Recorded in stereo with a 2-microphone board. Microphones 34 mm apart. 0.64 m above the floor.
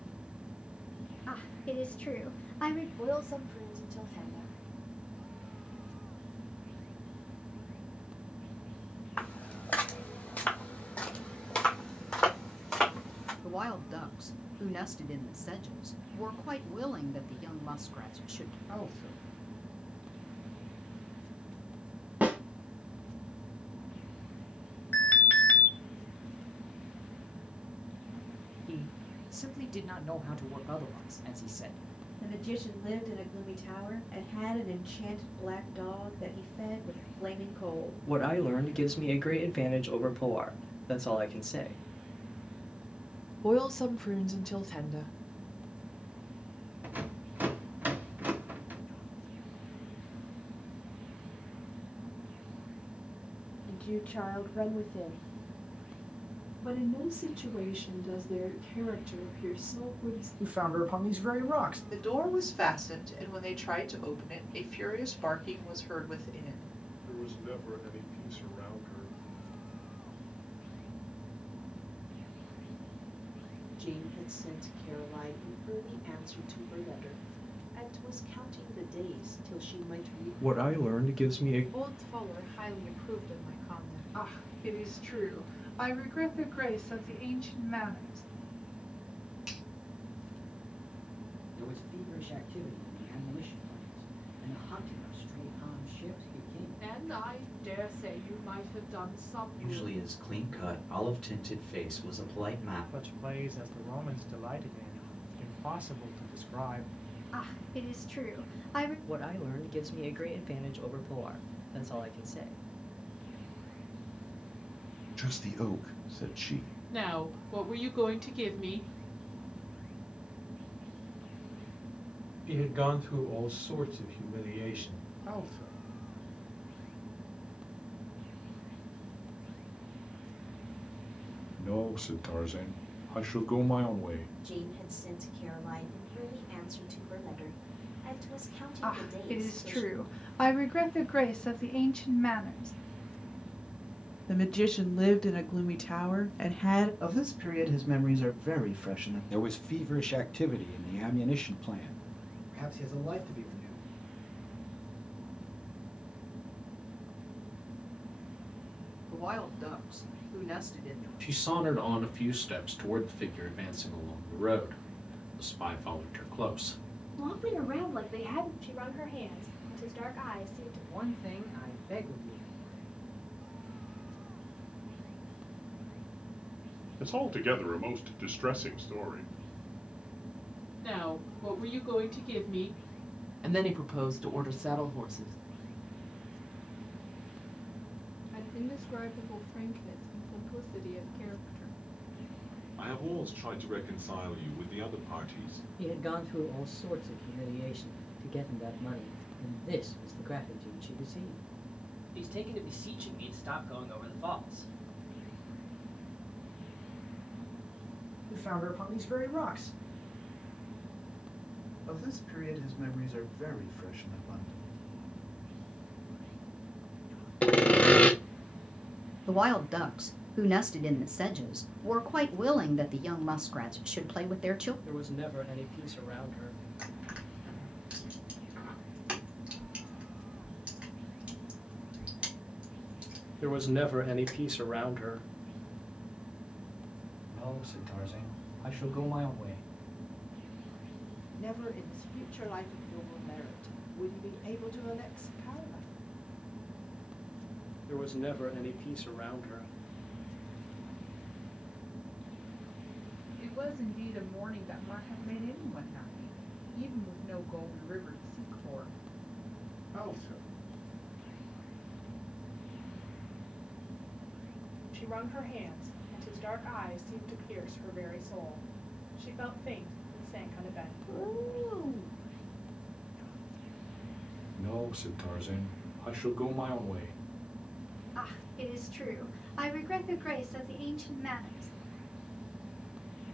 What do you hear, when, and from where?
1.3 s a woman speaking: 30° left (ahead or behind), 0.9 m; by 2.9 s 25° left (ahead or behind), 0.6 m
3.0 s a woman speaking: 25° right (ahead or behind), 1.0 m
9.2 s footsteps: 40° left (ahead or behind), 1.2 m; by 13.3 s 10° left (ahead or behind), 1.9 m
13.4 s a woman speaking: 15° right (ahead or behind), 0.5 m
18.7 s a man speaking: 5° left (ahead or behind), 0.7 m
22.2 s a snare drum: 50° right (ahead or behind), 1.1 m
24.9 s an alarm: 65° left (ahead or behind), 0.9 m
28.7 s a man speaking: 5° right (ahead or behind), 0.8 m
32.2 s a woman speaking: 5° right (ahead or behind), 1.1 m
38.1 s a man speaking: 10° left (ahead or behind), 0.9 m
43.4 s a woman speaking: 10° left (ahead or behind), 0.5 m
46.8 s a rattle: 60° right (ahead or behind), 0.6 m
53.7 s a woman speaking: 35° left (ahead or behind), 0.8 m
56.6 s a woman speaking: 20° right (ahead or behind), 1.9 m
60.4 s a man speaking: 40° right (ahead or behind), 0.7 m
61.9 s a woman speaking: 10° left (ahead or behind), 1.5 m
67.0 s a man speaking: 10° left (ahead or behind), 2.5 m
73.8 s a woman speaking: 25° right (ahead or behind), 1.1 m
80.4 s a man speaking: 5° right (ahead or behind), 0.5 m
81.7 s a woman speaking: 10° right (ahead or behind), 1.0 m
84.1 s a woman speaking: 15° left (ahead or behind), 2.0 m
89.5 s a finger snap: 15° right (ahead or behind), 1.4 m
91.6 s a man speaking: 50° right (ahead or behind), 1.2 m
96.8 s a woman speaking: 30° right (ahead or behind), 2.5 m
99.6 s a man speaking: 15° left (ahead or behind), 1.5 m
102.9 s a man speaking: 40° right (ahead or behind), 0.7 m
107.3 s a woman speaking: 10° left (ahead or behind), 0.9 m
109.1 s a man speaking: 5° right (ahead or behind), 0.6 m
115.2 s a man speaking: centre (ahead or behind), 0.5 m
116.9 s a woman speaking: 15° right (ahead or behind), 0.9 m
122.5 s a man speaking: 40° right (ahead or behind), 1.5 m
125.2 s a man speaking: 25° right (ahead or behind), 0.6 m
131.6 s a man speaking: 15° left (ahead or behind), 0.7 m
134.4 s a woman speaking: 20° right (ahead or behind), 2.5 m
138.8 s a woman speaking: 25° left (ahead or behind), 0.7 m
144.3 s a woman speaking: 15° left (ahead or behind), 0.6 m
147.0 s a man speaking: 30° right (ahead or behind), 1.0 m
149.3 s a man speaking: 20° left (ahead or behind), 0.6 m
152.5 s a man speaking: 35° right (ahead or behind), 2 m
159.1 s a woman speaking: 30° right (ahead or behind), 1.4 m
161.2 s a man speaking: 25° right (ahead or behind), 1.3 m
167.2 s a woman speaking: 10° right (ahead or behind), 0.9 m
168.6 s a woman speaking: 5° left (ahead or behind), 2.5 m
170.9 s a man speaking: 20° right (ahead or behind), 1.2 m
177.0 s a man speaking: 40° right (ahead or behind), 0.8 m
180.8 s a woman speaking: 5° right (ahead or behind), 1.4 m
183.4 s a woman speaking: 25° right (ahead or behind), 1.0 m
188.3 s a woman speaking: 15° left (ahead or behind), 0.7 m
192.8 s a man speaking: 55° right (ahead or behind), 1.1 m
195.8 s a man speaking: 5° left (ahead or behind), 0.6 m
202.2 s a man speaking: 40° right (ahead or behind), 1.6 m
208.3 s a man speaking: 15° right (ahead or behind), 1.2 m
211.9 s a man speaking: 5° left (ahead or behind), 2.5 m
217.4 s sawing: 35° left (ahead or behind), 0.5 m
219.3 s a woman speaking: 25° right (ahead or behind), 0.6 m
224.8 s a man speaking: centre (ahead or behind), 0.8 m
226.8 s crushing: 35° right (ahead or behind), 1.6 m
233.4 s a man speaking: 20° right (ahead or behind), 0.9 m
237.3 s a man speaking: 25° right (ahead or behind), 2.5 m
241.3 s a woman speaking: 35° left (ahead or behind), 0.8 m
247.9 s a man speaking: 30° left (ahead or behind), 0.8 m
253.4 s a woman speaking: 5° right (ahead or behind), 1.1 m
259.9 s a man speaking: 20° right (ahead or behind), 1.7 m
264.9 s a woman speaking: 15° right (ahead or behind), 2.5 m
271.1 s a cat meowing: 50° left (ahead or behind), 0.7 m
274.6 s a man speaking: 25° right (ahead or behind), 1.4 m
278.1 s a woman speaking: 5° right (ahead or behind), 1.8 m